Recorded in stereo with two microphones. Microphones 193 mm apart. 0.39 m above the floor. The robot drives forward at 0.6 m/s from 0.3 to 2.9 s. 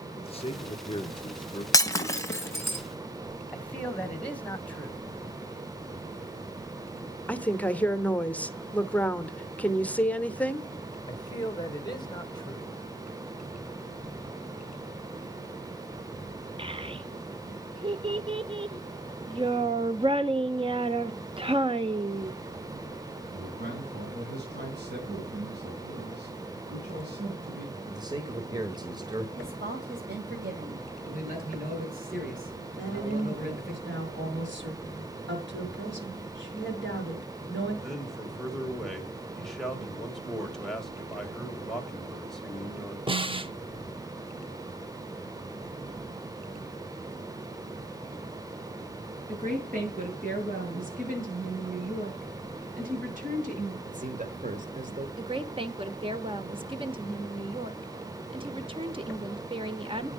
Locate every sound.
0.2 s a man speaking: 30° left (ahead or behind), 0.9 m; by 1.6 s 20° left (ahead or behind), 1.2 m
1.7 s breaking glass: 20° left (ahead or behind), 1.4 m; by 2.8 s 15° left (ahead or behind), 2 m
3.5 s a man speaking: 5° left (ahead or behind), 1.3 m
7.3 s a woman speaking: 5° left (ahead or behind), 0.8 m
11.1 s a man speaking: 25° left (ahead or behind), 1.5 m
16.6 s a child speaking: 30° right (ahead or behind), 0.8 m
23.3 s a man speaking: 60° right (ahead or behind), 4 m
27.9 s a man speaking: 20° right (ahead or behind), 1.4 m
29.4 s a woman speaking: 60° right (ahead or behind), 2.5 m
31.0 s a man speaking: 50° right (ahead or behind), 6 m
32.8 s a woman speaking: 75° right (ahead or behind), 6 m
37.8 s a man speaking: centre (ahead or behind), 2.5 m
43.1 s a snare drum: 30° right (ahead or behind), 0.8 m
49.3 s a woman speaking: 45° right (ahead or behind), 6.5 m
53.9 s a man speaking: 40° right (ahead or behind), 1.6 m
55.2 s a woman speaking: 25° right (ahead or behind), 1.1 m